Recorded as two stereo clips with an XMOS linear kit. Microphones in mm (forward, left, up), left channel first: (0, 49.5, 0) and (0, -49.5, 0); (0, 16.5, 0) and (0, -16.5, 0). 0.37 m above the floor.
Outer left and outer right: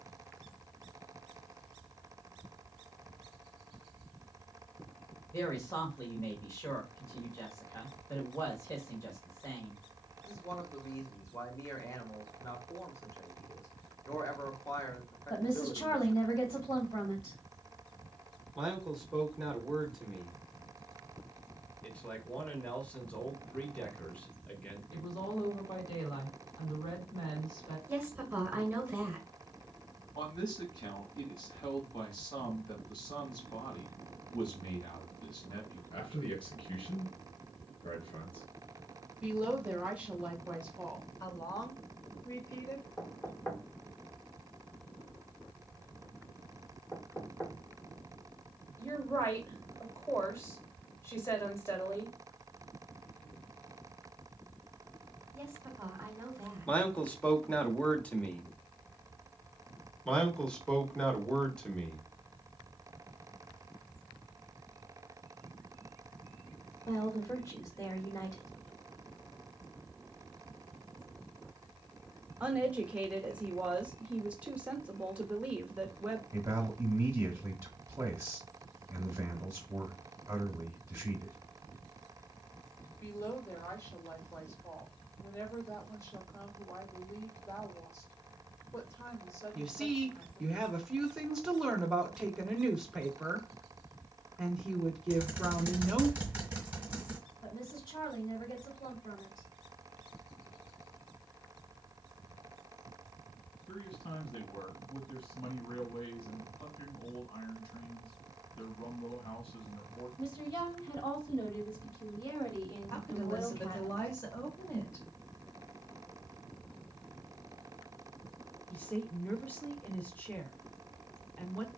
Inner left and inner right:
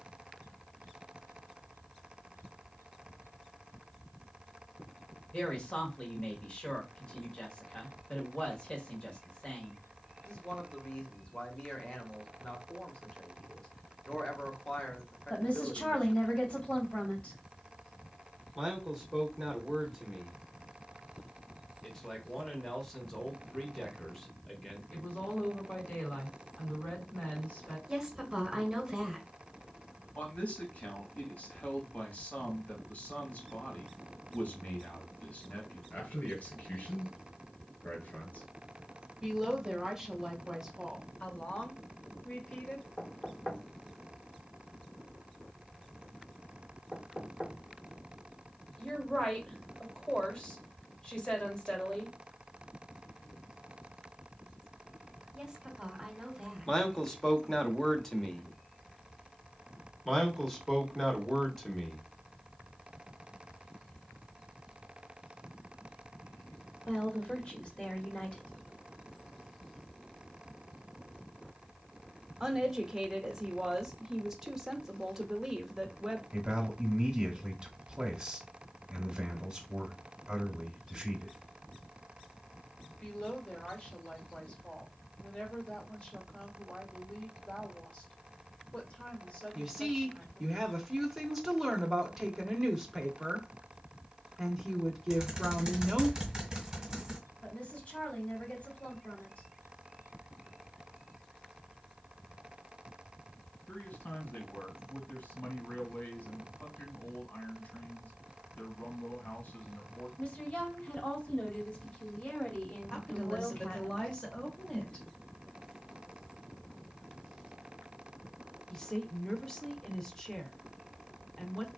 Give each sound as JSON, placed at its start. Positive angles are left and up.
{"t": 5.3, "sound": "a woman speaking", "side_deg": 30, "distance_m": 1.3}
{"t": 10.2, "sound": "a man speaking", "side_deg": 30, "distance_m": 1.1}
{"t": 15.3, "sound": "a woman speaking", "side_deg": 40, "distance_m": 2.0}
{"t": 18.6, "sound": "a man speaking", "side_deg": -5, "distance_m": 1.1}
{"t": 21.8, "sound": "a man speaking", "side_deg": 15, "distance_m": 1.2}
{"t": 24.9, "sound": "a woman speaking", "side_deg": 55, "distance_m": 2.5}
{"t": 27.9, "sound": "a woman speaking", "side_deg": -20, "distance_m": 1.7}
{"t": 30.1, "sound": "a man speaking", "side_deg": 50, "distance_m": 2.0}
{"t": 35.9, "sound": "a man speaking", "side_deg": 65, "distance_m": 2.5}
{"t": 39.2, "sound": "a woman speaking", "side_deg": -15, "distance_m": 1.4}
{"t": 41.2, "sound": "a woman speaking", "side_deg": 35, "distance_m": 1.0}
{"t": 43.0, "sound": "knocking", "side_deg": 20, "distance_m": 0.9}
{"t": 48.8, "sound": "a woman speaking", "side_deg": 30, "distance_m": 1.9}
{"t": 55.3, "sound": "a woman speaking", "side_deg": -30, "distance_m": 1.1}
{"t": 56.7, "sound": "a man speaking", "side_deg": 15, "distance_m": 0.8}
{"t": 60.0, "sound": "a man speaking", "side_deg": 10, "distance_m": 1.2}
{"t": 66.8, "sound": "a woman speaking", "side_deg": 35, "distance_m": 1.4}
{"t": 72.4, "sound": "a woman speaking", "side_deg": -15, "distance_m": 0.9}
{"t": 76.3, "sound": "a man speaking", "side_deg": -30, "distance_m": 1.0}
{"t": 83.0, "sound": "a woman speaking", "side_deg": 30, "distance_m": 1.4}
{"t": 89.5, "sound": "a woman speaking", "side_deg": -5, "distance_m": 0.8}
{"t": 95.1, "sound": "typing on a keyboard", "side_deg": -20, "distance_m": 1.5}
{"t": 97.4, "sound": "a woman speaking", "side_deg": 50, "distance_m": 2.0}
{"t": 103.7, "sound": "a man speaking", "side_deg": 70, "distance_m": 2.5}
{"t": 110.2, "sound": "a woman speaking", "side_deg": 40, "distance_m": 1.7}
{"t": 112.9, "sound": "a woman speaking", "side_deg": 25, "distance_m": 1.7}
{"t": 118.7, "sound": "a woman speaking", "side_deg": 20, "distance_m": 0.8}